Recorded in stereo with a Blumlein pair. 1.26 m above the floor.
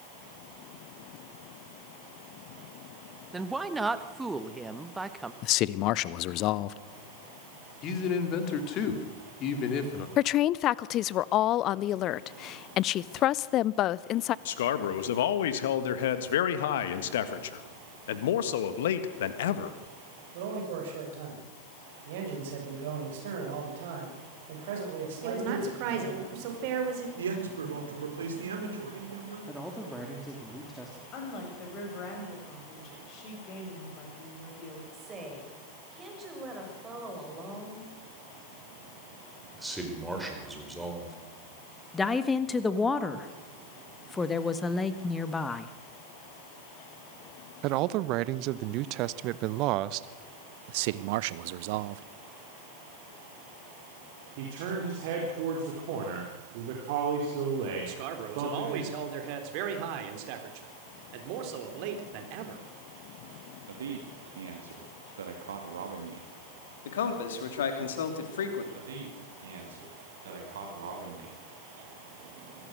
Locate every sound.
3.3 s a woman speaking: 10° right, 1.4 m
5.4 s a man speaking: 40° left, 0.6 m
7.8 s a man speaking: 35° left, 3 m
10.2 s a woman speaking: 35° left, 0.6 m
14.4 s a man speaking: 55° left, 1.7 m
20.3 s a man speaking: 55° right, 7.5 m
25.2 s a woman speaking: 45° right, 5.5 m
27.2 s a man speaking: 70° right, 4.5 m
29.5 s a man speaking: straight ahead, 3 m
31.1 s a woman speaking: 35° left, 7.5 m
34.9 s a woman speaking: 20° right, 7.5 m
39.5 s a man speaking: 5° right, 5 m
41.9 s a woman speaking: 15° left, 1.5 m
47.6 s a man speaking: 40° right, 0.8 m
50.7 s a man speaking: 50° right, 0.9 m
54.4 s a man speaking: 50° right, 4.5 m
57.9 s a man speaking: 45° right, 3.5 m
63.7 s a man speaking: 65° right, 2.5 m
66.8 s a man speaking: 60° left, 3 m
68.8 s a man speaking: 60° right, 7.5 m